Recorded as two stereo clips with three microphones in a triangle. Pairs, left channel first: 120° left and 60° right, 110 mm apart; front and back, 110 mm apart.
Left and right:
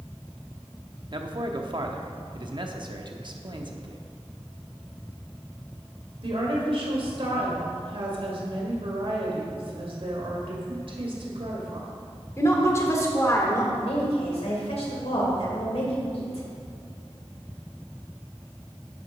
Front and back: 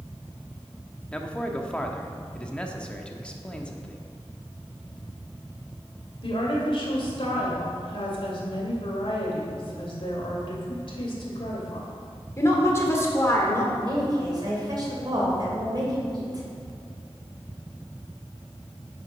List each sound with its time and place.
1.1 s a man speaking: 80° right, 1.0 m
6.2 s a woman speaking: 30° right, 2.5 m
12.4 s a woman speaking: 60° left, 1.8 m
13.8 s a woman speaking: 130° left, 2.5 m